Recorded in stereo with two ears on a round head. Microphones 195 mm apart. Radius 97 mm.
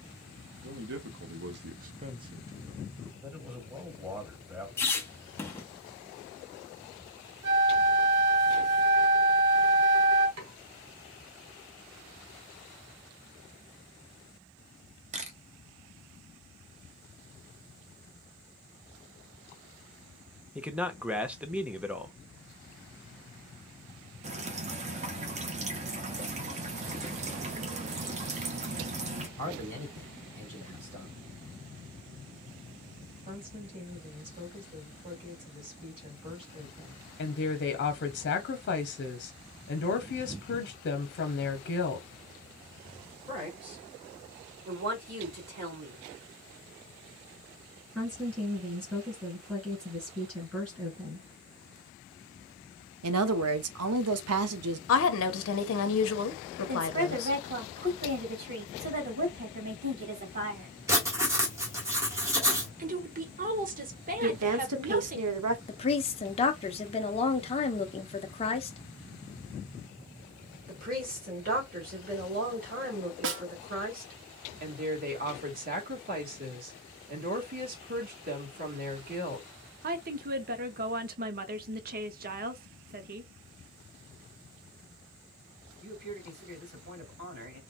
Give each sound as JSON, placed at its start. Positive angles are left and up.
{"t": 0.6, "sound": "a man speaking", "side_deg": -50, "distance_m": 0.9}
{"t": 3.2, "sound": "a man speaking", "side_deg": -5, "distance_m": 1.4}
{"t": 4.8, "sound": "a squeak", "side_deg": 10, "distance_m": 0.7}
{"t": 7.4, "sound": "a flute", "side_deg": -15, "distance_m": 2.5}
{"t": 10.4, "sound": "a snare drum", "side_deg": -80, "distance_m": 1.1}
{"t": 15.1, "sound": "a camera shutter", "side_deg": -30, "distance_m": 0.7}
{"t": 20.6, "sound": "a man speaking", "side_deg": -5, "distance_m": 0.5}
{"t": 24.2, "sound": "dripping", "side_deg": -30, "distance_m": 0.6}
{"t": 29.4, "sound": "a man speaking", "side_deg": -55, "distance_m": 2.5}
{"t": 33.2, "sound": "a woman speaking", "side_deg": -25, "distance_m": 2.0}
{"t": 37.2, "sound": "a woman speaking", "side_deg": 50, "distance_m": 0.7}
{"t": 43.3, "sound": "a man speaking", "side_deg": -25, "distance_m": 1.3}
{"t": 44.6, "sound": "a woman speaking", "side_deg": -40, "distance_m": 2.0}
{"t": 48.0, "sound": "a woman speaking", "side_deg": -10, "distance_m": 1.6}
{"t": 53.0, "sound": "a woman speaking", "side_deg": -75, "distance_m": 0.6}
{"t": 54.9, "sound": "a woman speaking", "side_deg": 65, "distance_m": 0.8}
{"t": 56.7, "sound": "a woman speaking", "side_deg": -50, "distance_m": 2.5}
{"t": 60.9, "sound": "writing", "side_deg": -15, "distance_m": 1.1}
{"t": 62.8, "sound": "a woman speaking", "side_deg": -40, "distance_m": 0.9}
{"t": 64.2, "sound": "a woman speaking", "side_deg": -80, "distance_m": 0.8}
{"t": 65.7, "sound": "a woman speaking", "side_deg": 30, "distance_m": 0.8}
{"t": 70.7, "sound": "a woman speaking", "side_deg": -40, "distance_m": 2.0}
{"t": 73.2, "sound": "a snare drum", "side_deg": -60, "distance_m": 0.5}
{"t": 74.6, "sound": "a woman speaking", "side_deg": -45, "distance_m": 1.4}
{"t": 79.8, "sound": "a woman speaking", "side_deg": -45, "distance_m": 0.5}
{"t": 85.8, "sound": "a man speaking", "side_deg": -50, "distance_m": 2.5}